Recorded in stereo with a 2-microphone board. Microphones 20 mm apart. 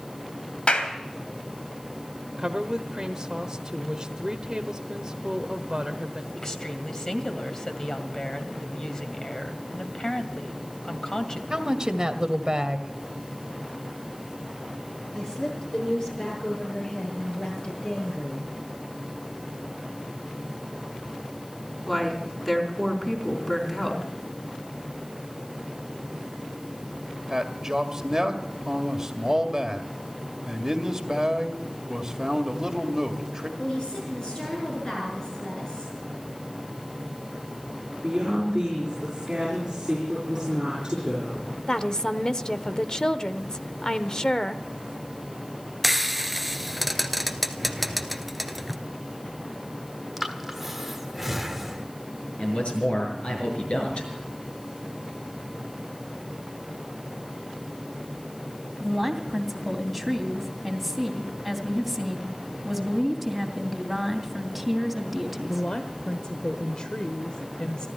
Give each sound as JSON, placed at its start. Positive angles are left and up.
{"t": 0.7, "sound": "a clap", "side_deg": 65, "distance_m": 2.5}
{"t": 2.4, "sound": "a woman speaking", "side_deg": -35, "distance_m": 1.1}
{"t": 6.3, "sound": "a woman speaking", "side_deg": 30, "distance_m": 2.0}
{"t": 11.5, "sound": "a woman speaking", "side_deg": -30, "distance_m": 1.6}
{"t": 15.1, "sound": "a woman speaking", "side_deg": 40, "distance_m": 8.0}
{"t": 21.9, "sound": "a woman speaking", "side_deg": 5, "distance_m": 4.0}
{"t": 27.3, "sound": "a man speaking", "side_deg": -30, "distance_m": 2.0}
{"t": 33.6, "sound": "a woman speaking", "side_deg": 45, "distance_m": 6.0}
{"t": 38.0, "sound": "a woman speaking", "side_deg": -25, "distance_m": 7.0}
{"t": 41.7, "sound": "a woman speaking", "side_deg": 30, "distance_m": 1.0}
{"t": 45.8, "sound": "frying", "side_deg": 5, "distance_m": 1.0}
{"t": 50.2, "sound": "breathing", "side_deg": -10, "distance_m": 1.4}
{"t": 52.4, "sound": "a man speaking", "side_deg": 60, "distance_m": 6.5}
{"t": 58.8, "sound": "a woman speaking", "side_deg": -5, "distance_m": 3.0}
{"t": 65.4, "sound": "a woman speaking", "side_deg": 45, "distance_m": 1.0}